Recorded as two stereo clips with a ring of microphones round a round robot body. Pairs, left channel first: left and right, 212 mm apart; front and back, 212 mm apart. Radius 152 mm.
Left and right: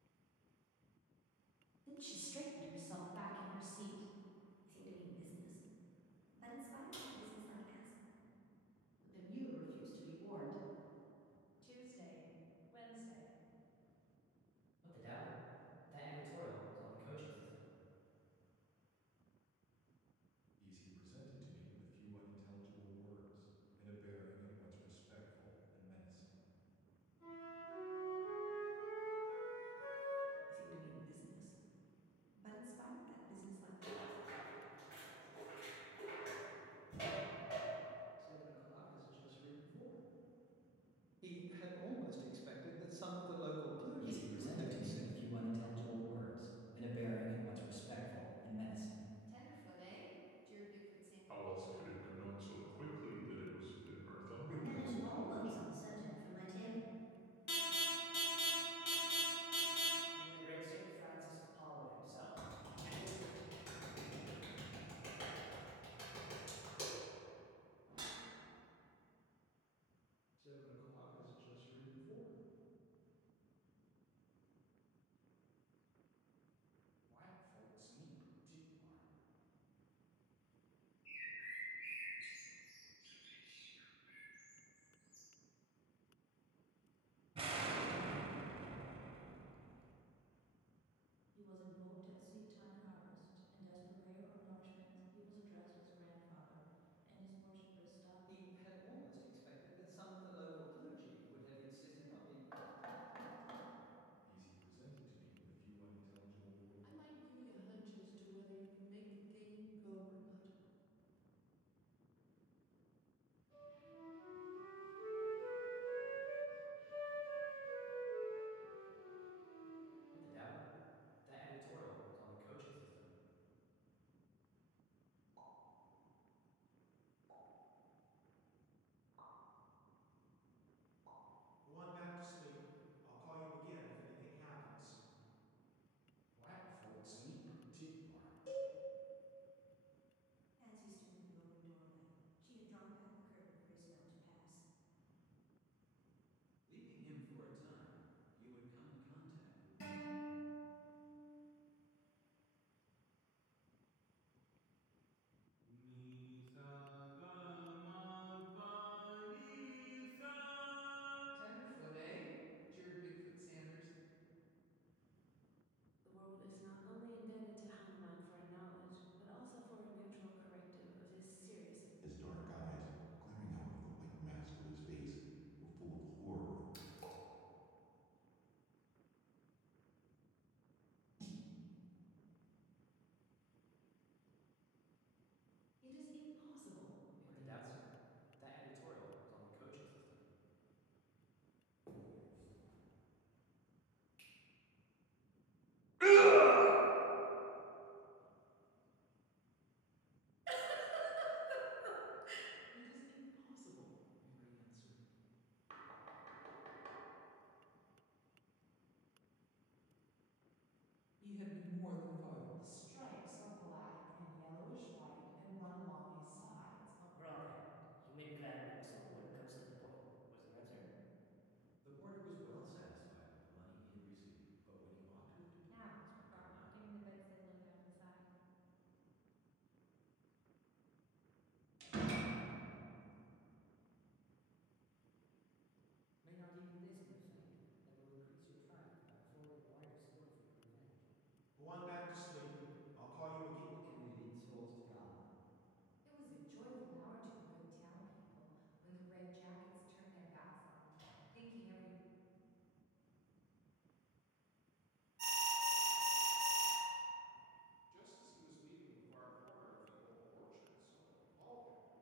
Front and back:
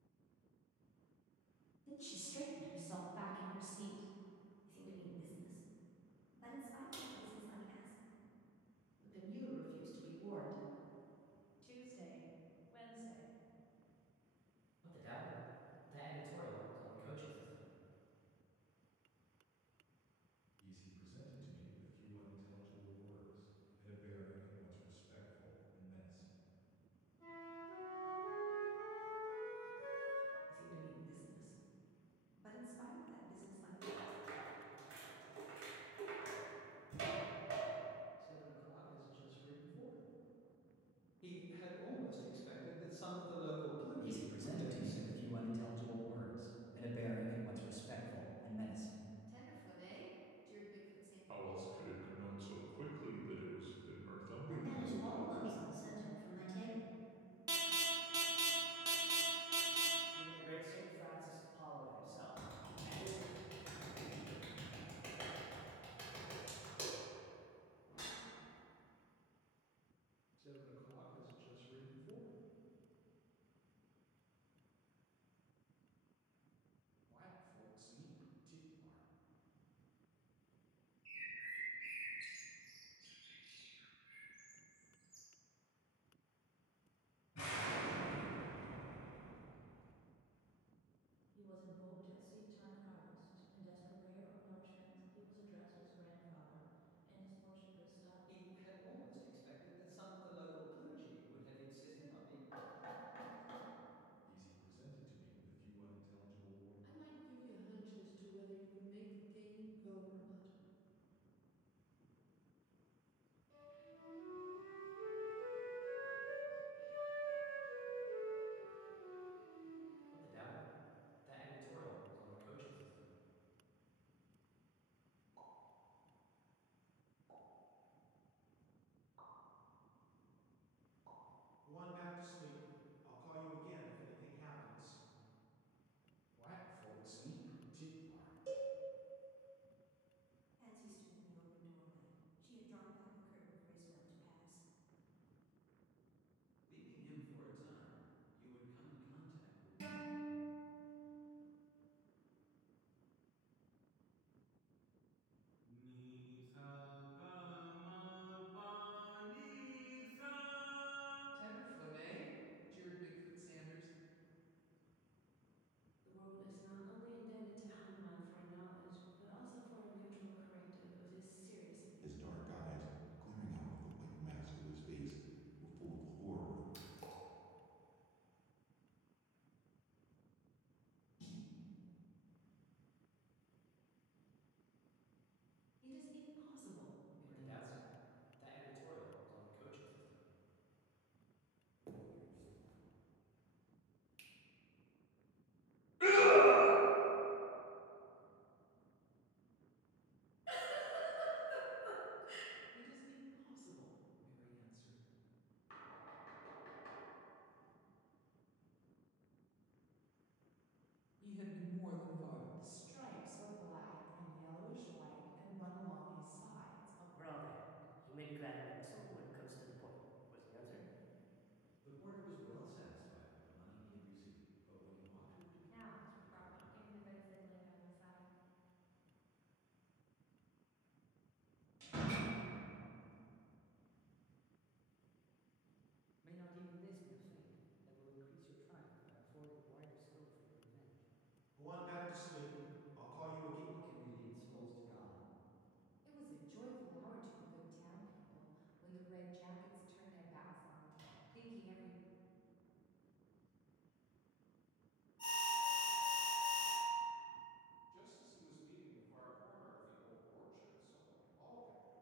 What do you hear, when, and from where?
1.9 s a woman speaking: 10° left, 1.1 m; by 4.1 s straight behind, 1.1 m
4.7 s a woman speaking: 65° right, 1.4 m
6.9 s a crack: 120° left, 1.5 m
9.0 s a woman speaking: 160° left, 1.6 m
11.6 s a woman speaking: 75° left, 1.0 m
14.8 s a man speaking: 175° right, 1.7 m
20.6 s a man speaking: 5° right, 1.4 m
27.2 s a flute: 75° left, 1.6 m
30.5 s a woman speaking: 90° right, 0.7 m
33.8 s a rattle: 175° left, 1.3 m
38.2 s a man speaking: 80° right, 0.9 m
41.2 s a man speaking: 35° right, 0.7 m
44.0 s a man speaking: 65° left, 0.7 m
49.3 s a woman speaking: 125° right, 0.7 m
51.3 s a man speaking: 175° right, 0.7 m
54.5 s a woman speaking: 65° left, 1.9 m
57.5 s an alarm: 110° left, 0.7 m
60.1 s a man speaking: 120° right, 1.1 m
62.4 s a clap: 80° left, 1.6 m
67.9 s a whoosh: 50° right, 0.7 m
70.4 s a man speaking: 110° left, 0.8 m
77.1 s a man speaking: 155° right, 0.7 m
81.0 s a bird: 110° left, 1.6 m
87.3 s an explosion: 25° right, 0.5 m
91.3 s a woman speaking: 70° right, 1.3 m
98.3 s a man speaking: 35° left, 1.2 m
102.5 s knocking: straight ahead, 0.9 m
104.2 s a man speaking: 80° left, 1.7 m
106.8 s a woman speaking: 15° left, 1.4 m
113.5 s a flute: 150° left, 1.4 m
120.1 s a man speaking: 80° left, 1.8 m
125.4 s a pop: 140° right, 0.8 m
131.7 s a man speaking: 70° left, 1.7 m
136.4 s a man speaking: 65° right, 1.7 m
138.5 s a cowbell: 105° left, 1.7 m
140.6 s a woman speaking: 80° left, 1.9 m
146.7 s a man speaking: 75° right, 1.4 m
149.8 s a guitar: 110° left, 1.7 m
155.6 s singing: 150° right, 0.7 m
161.3 s a woman speaking: 165° left, 1.0 m
166.1 s a woman speaking: 10° left, 1.0 m
172.0 s a man speaking: straight behind, 0.7 m
176.7 s a splash: 50° left, 0.8 m
181.2 s a snare drum: 10° right, 0.5 m
185.8 s a woman speaking: 75° left, 1.3 m
187.3 s a man speaking: 25° left, 0.8 m
191.9 s a finger snap: 160° left, 0.6 m
196.0 s a scream: straight ahead, 0.7 m
200.5 s a giggle: 55° right, 0.7 m
202.7 s a woman speaking: 35° left, 1.2 m
205.7 s knocking: 35° right, 1.0 m
211.2 s a woman speaking: 50° left, 0.8 m
212.6 s a woman speaking: 140° left, 1.6 m
217.1 s a man speaking: 70° left, 0.7 m
221.8 s a man speaking: 50° right, 1.1 m
225.7 s a woman speaking: 55° right, 0.7 m
231.8 s a door slam: 105° right, 0.7 m
236.2 s a man speaking: 80° left, 0.7 m
241.6 s a man speaking: 110° left, 2.0 m
243.7 s a man speaking: 150° right, 1.2 m
246.1 s a woman speaking: 65° left, 1.6 m
250.9 s a microwave: 175° left, 1.4 m
255.2 s an alarm: 65° right, 0.5 m
257.9 s a man speaking: 65° right, 1.0 m